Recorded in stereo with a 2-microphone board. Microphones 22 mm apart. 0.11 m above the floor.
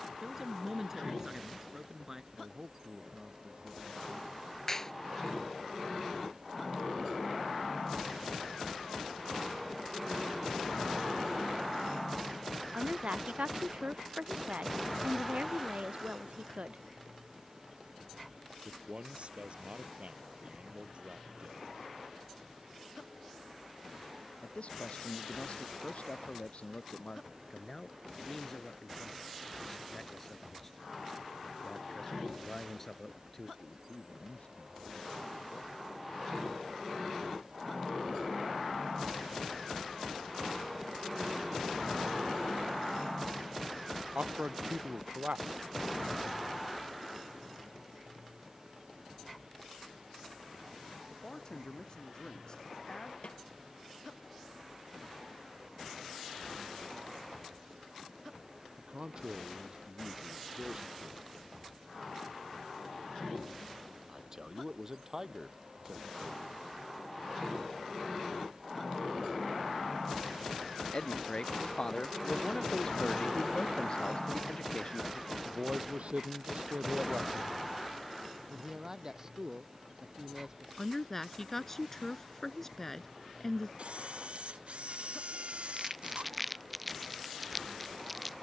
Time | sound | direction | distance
0.2 | a man speaking | 25° right (ahead or behind) | ?
2.3 | a man speaking | 50° right (ahead or behind) | ?
4.7 | a clap | 25° left (ahead or behind) | ?
12.7 | a woman speaking | 65° right (ahead or behind) | ?
18.6 | a man speaking | 60° right (ahead or behind) | ?
24.4 | a man speaking | 65° left (ahead or behind) | ?
27.5 | a man speaking | 20° left (ahead or behind) | ?
33.6 | a man speaking | 65° left (ahead or behind) | ?
44.1 | a man speaking | 75° right (ahead or behind) | ?
51.1 | a man speaking | 40° left (ahead or behind) | ?
53.2 | a snare drum | 70° left (ahead or behind) | ?
58.8 | a man speaking | 45° right (ahead or behind) | ?
64.1 | a man speaking | 25° right (ahead or behind) | ?
70.9 | a man speaking | 35° left (ahead or behind) | ?
75.5 | a man speaking | 65° right (ahead or behind) | ?
78.5 | a man speaking | 30° right (ahead or behind) | ?
80.8 | a woman speaking | 15° left (ahead or behind) | ?
83.8 | a camera shutter | 60° right (ahead or behind) | ?
85.8 | crumpling | 5° left (ahead or behind) | ?